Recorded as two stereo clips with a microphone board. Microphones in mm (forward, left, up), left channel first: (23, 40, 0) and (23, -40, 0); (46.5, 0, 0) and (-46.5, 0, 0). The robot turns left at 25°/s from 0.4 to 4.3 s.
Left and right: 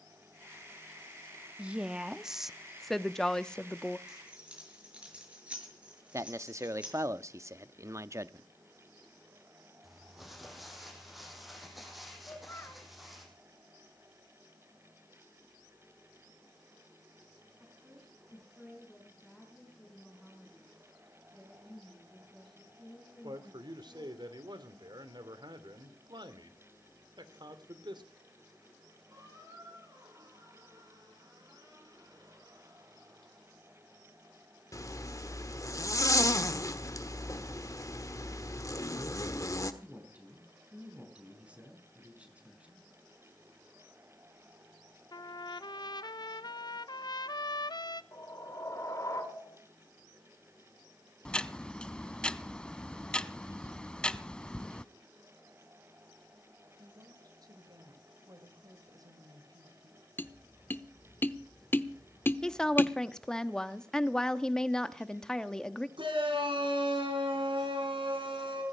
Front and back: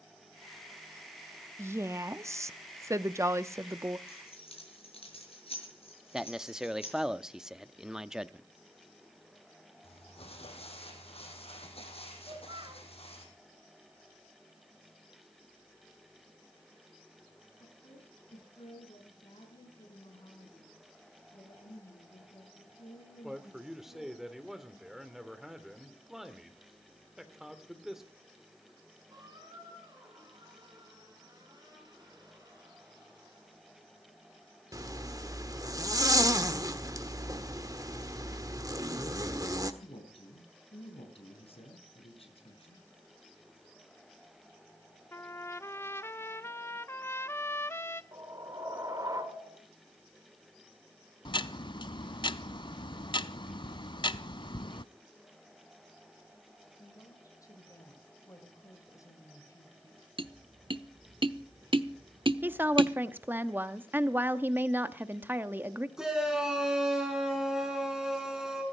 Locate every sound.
1.6 s a woman speaking: 150° right, 0.6 m; by 4.0 s 150° left, 0.6 m
4.1 s keys jangling: 10° right, 7 m; by 7.1 s 15° right, 7 m
6.1 s a man speaking: 100° right, 0.7 m
9.8 s crumpling: straight ahead, 5 m
12.2 s a child speaking: 150° left, 4.5 m
17.6 s a woman speaking: 5° left, 6 m
23.2 s a man speaking: 95° right, 2 m
29.1 s a squeak: 130° right, 5.5 m
34.7 s a zipper: 130° left, 1.5 m
39.8 s a man speaking: 15° right, 5 m
45.1 s a trumpet: 60° left, 0.7 m
48.1 s a whoosh: 135° left, 2.5 m
51.2 s ticking: 15° left, 0.7 m
56.8 s a woman speaking: 55° right, 3.5 m
60.2 s tapping: 155° left, 0.8 m
62.4 s a woman speaking: 155° left, 0.9 m
66.0 s a shout: 95° right, 6 m